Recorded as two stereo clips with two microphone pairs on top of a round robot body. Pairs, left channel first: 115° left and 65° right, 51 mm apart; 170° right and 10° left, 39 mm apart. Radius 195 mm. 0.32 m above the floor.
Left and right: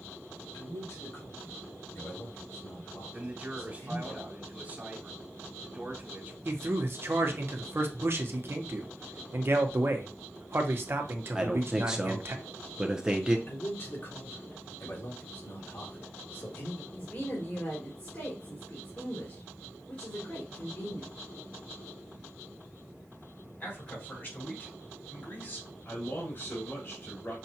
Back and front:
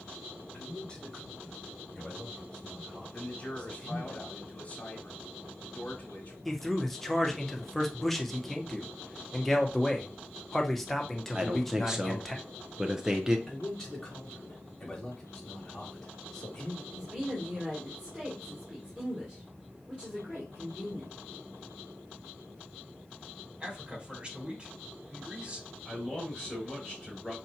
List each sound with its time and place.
0.5 s a man speaking: 120° left, 3.5 m
3.1 s a man speaking: 120° right, 2.0 m
6.5 s a man speaking: 80° right, 1.1 m
11.3 s a man speaking: 15° left, 0.9 m
13.5 s a man speaking: 105° left, 2 m
16.9 s a woman speaking: 80° left, 2.5 m
23.6 s a man speaking: 75° left, 3 m
25.9 s a man speaking: 90° left, 3 m